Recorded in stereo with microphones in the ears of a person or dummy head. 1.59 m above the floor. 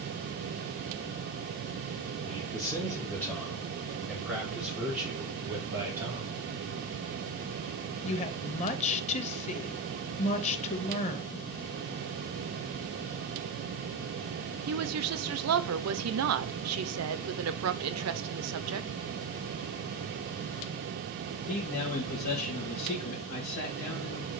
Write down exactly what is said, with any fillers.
The sins of the tongue, and practice virtue with thy tongue. You have much to see, much to learn. He was your sister's lover, was he not? She said, with an abrupt interest in the subject. Being now in possession of the secret, I sat down in the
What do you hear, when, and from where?
2.2 s a man speaking: 25° left (ahead or behind), 2.5 m; by 6.3 s 25° right (ahead or behind), 4.5 m
8.0 s a woman speaking: 40° left (ahead or behind), 1.1 m
14.7 s a woman speaking: 85° right, 0.6 m
21.5 s a man speaking: 45° left (ahead or behind), 1.9 m